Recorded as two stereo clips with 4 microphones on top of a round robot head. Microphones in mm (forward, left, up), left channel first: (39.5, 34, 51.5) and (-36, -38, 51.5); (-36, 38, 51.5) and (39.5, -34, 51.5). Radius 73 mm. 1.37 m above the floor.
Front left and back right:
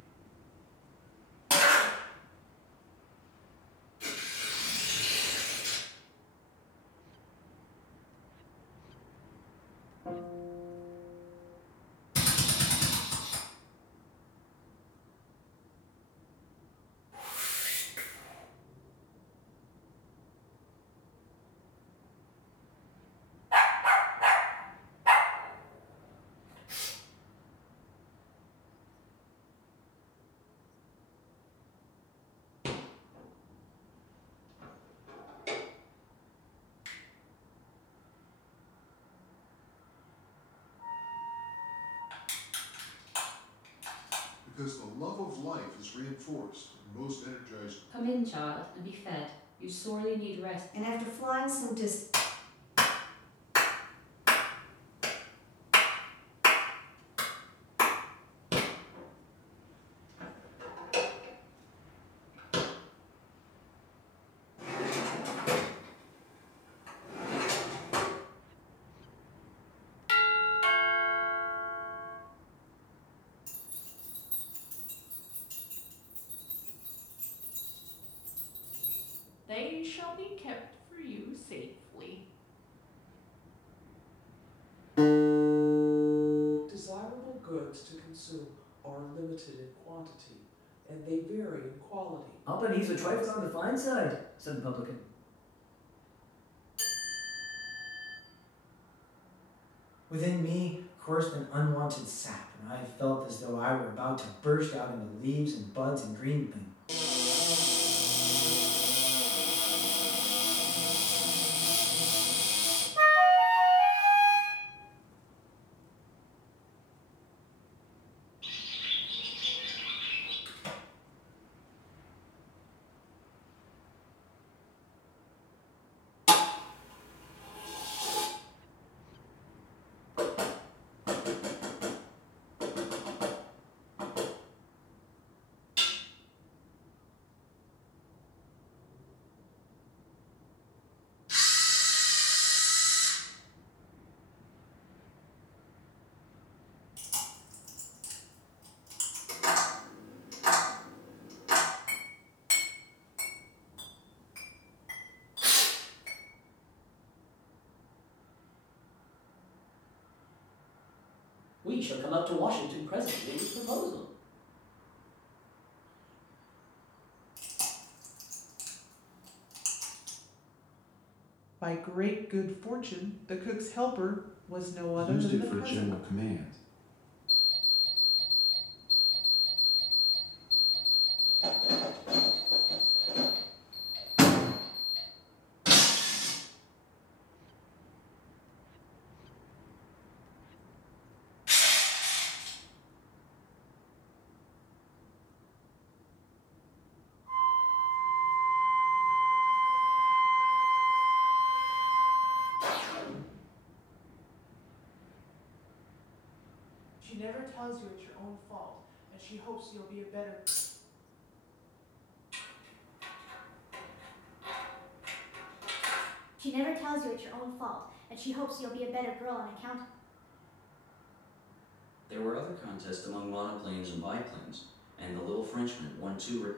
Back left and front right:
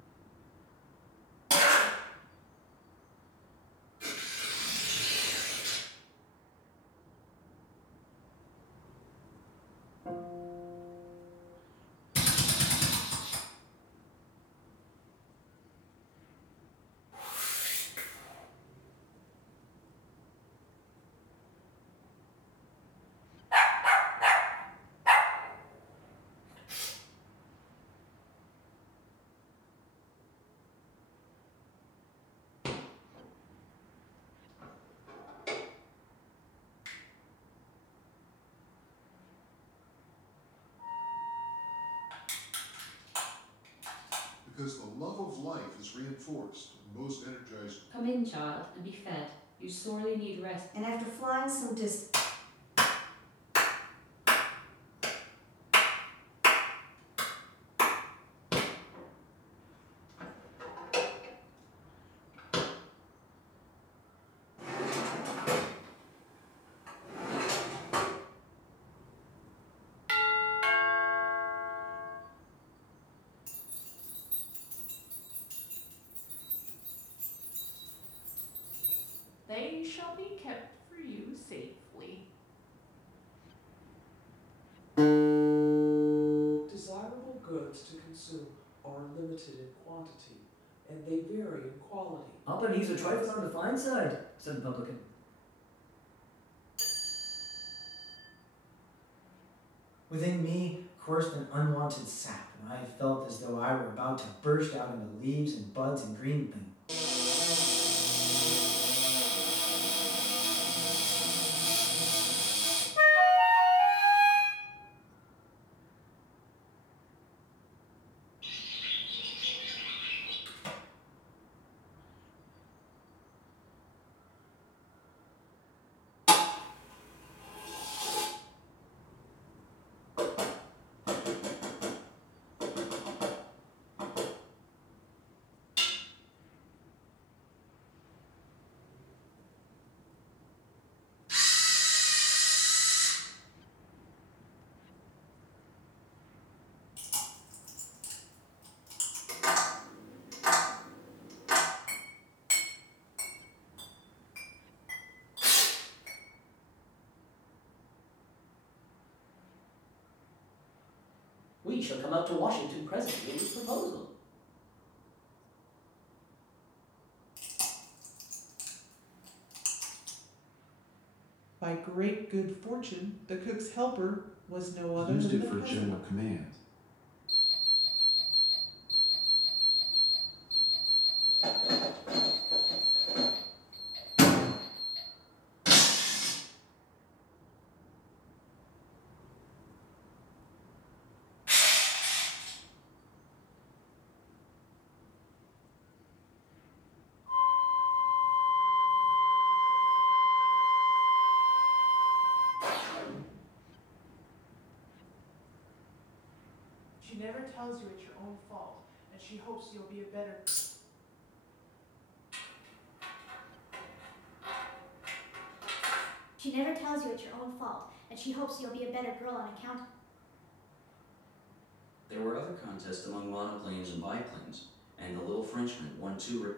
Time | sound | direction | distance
1.5 | a zipper | 70° right | 1.0 m
4.0 | tearing paper | 25° left | 1.3 m
10.1 | a guitar | 85° right | 0.9 m
12.2 | a drill | 105° left | 1.2 m
17.1 | a whoosh | straight behind | 0.7 m
23.5 | a dog barking | 125° right | 1.0 m
26.7 | tearing paper | 125° right | 1.1 m
32.6 | a rattle | 140° right | 0.6 m
36.9 | a finger snap | 80° left | 1.2 m
40.8 | a flute | 110° right | 1.0 m
42.1 | crushing | 15° left | 0.9 m
44.5 | a man speaking | 85° left | 1.3 m
47.9 | a woman speaking | 105° left | 1.3 m
50.7 | a woman speaking | 20° left | 1.0 m
52.1 | a clap | 105° left | 1.5 m
58.5 | a rattle | 145° right | 0.8 m
64.6 | a drawer | 60° left | 0.6 m
70.1 | a doorbell | 30° left | 0.7 m
73.5 | keys jangling | 120° right | 0.6 m
79.5 | a woman speaking | 80° left | 0.6 m
85.0 | a guitar | 75° left | 1.7 m
86.7 | a woman speaking | 175° left | 1.1 m
92.5 | a man speaking | 105° left | 0.9 m
96.8 | a chime | 80° left | 1.5 m
100.1 | a man speaking | 95° left | 1.4 m
106.9 | a cupboard door | 55° left | 0.7 m
113.0 | a flute | 165° left | 0.5 m
118.4 | a bird | 125° left | 1.2 m
120.5 | a crack | 95° left | 1.6 m
126.3 | a thud | 60° left | 1.1 m
130.2 | knocking | 100° right | 1.1 m
135.8 | dishes clattering | 175° right | 1.5 m
141.3 | a camera shutter | 25° left | 1.0 m
147.0 | chewing | 175° left | 1.3 m
149.3 | tapping | 130° right | 0.9 m
151.9 | a clink | 90° left | 0.6 m
155.4 | tearing paper | 170° right | 0.6 m
161.6 | a man speaking | 170° right | 0.9 m
163.1 | cutlery clinking | 60° left | 1.2 m
167.4 | chewing | 175° left | 0.7 m
171.6 | a woman speaking | 30° right | 0.5 m
175.0 | a man speaking | 70° left | 1.2 m
177.3 | an alarm clock | 65° left | 1.2 m
184.2 | a door slam | 140° left | 0.6 m
185.7 | breaking glass | 90° right | 0.9 m
191.5 | crushing | 60° left | 0.6 m
197.3 | a flute | 15° left | 1.2 m
202.6 | a whoosh | 65° left | 0.6 m
207.0 | a woman speaking | 90° left | 1.4 m
210.5 | a dropped coin | 70° left | 1.4 m
212.3 | scissors | 120° right | 0.9 m
216.4 | a woman speaking | 150° left | 0.6 m
222.1 | a man speaking | 175° right | 1.4 m